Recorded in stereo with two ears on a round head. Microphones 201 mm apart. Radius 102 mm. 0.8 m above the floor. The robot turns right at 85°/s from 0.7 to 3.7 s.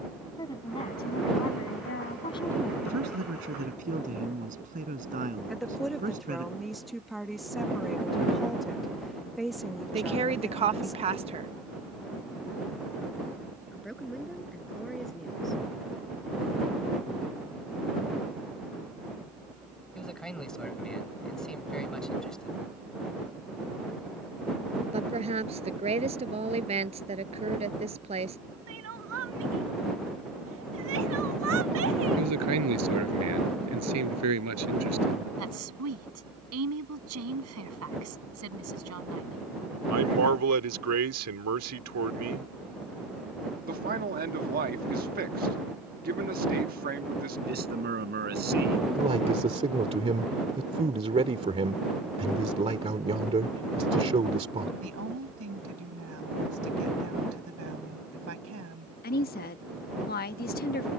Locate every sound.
0.4 s a woman speaking: 15° left; by 2.8 s 170° right
2.9 s a man speaking: 110° right; by 6.5 s 35° right
5.5 s a woman speaking: centre (ahead or behind)
9.9 s a woman speaking: 25° right (ahead or behind)
13.7 s a woman speaking: centre (ahead or behind)
19.9 s a man speaking: 5° left (ahead or behind)
24.9 s a woman speaking: 25° right (ahead or behind)
28.7 s crying: 70° right (ahead or behind)
32.2 s a man speaking: 75° right (ahead or behind)
35.4 s a woman speaking: 80° right
39.9 s a man speaking: 80° right
43.6 s a man speaking: 45° right (ahead or behind)
47.5 s a man speaking: 50° right (ahead or behind)
49.0 s a man speaking: 30° right (ahead or behind)
54.8 s a woman speaking: 70° right (ahead or behind)
59.0 s a woman speaking: 45° left (ahead or behind)